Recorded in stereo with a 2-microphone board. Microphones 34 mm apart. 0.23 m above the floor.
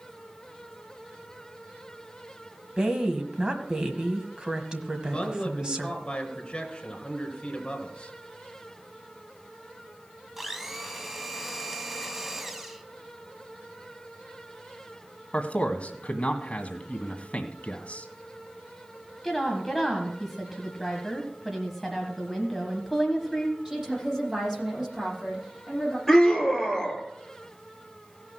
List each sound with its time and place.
2.8 s a woman speaking: 25° right (ahead or behind), 1.6 m
5.0 s a man speaking: 20° left (ahead or behind), 3.5 m
10.4 s a blender: 10° right (ahead or behind), 1.0 m
15.3 s a man speaking: 40° left (ahead or behind), 1.6 m
19.2 s a woman speaking: centre (ahead or behind), 1.6 m
23.6 s a woman speaking: 15° right (ahead or behind), 7.5 m
26.1 s a scream: centre (ahead or behind), 4.5 m